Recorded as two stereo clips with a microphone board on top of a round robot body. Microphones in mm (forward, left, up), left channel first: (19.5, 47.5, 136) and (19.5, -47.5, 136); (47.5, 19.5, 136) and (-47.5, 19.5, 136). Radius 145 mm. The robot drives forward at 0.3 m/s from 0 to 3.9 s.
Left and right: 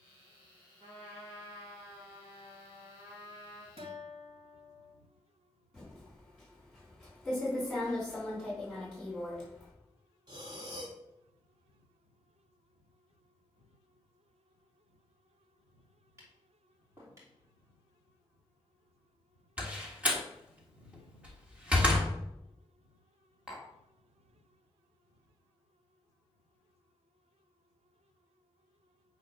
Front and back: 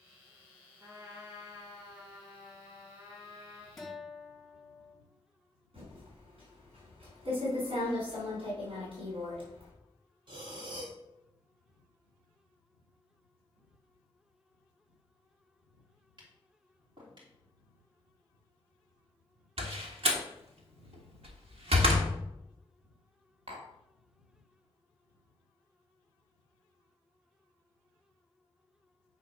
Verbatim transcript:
This is the sound of someone typing on a keyboard.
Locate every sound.
0.8 s a trumpet: 120° right, 2.5 m; by 3.7 s 135° right, 3 m
3.8 s a guitar: 85° right, 1.7 m; by 5.0 s 90° right, 1.7 m
5.7 s typing on a keyboard: straight behind, 4 m
10.3 s breathing: 140° right, 1.0 m
16.2 s tapping: 145° right, 3 m
19.6 s a door slam: 165° right, 1.3 m
23.5 s tapping: 175° right, 1.8 m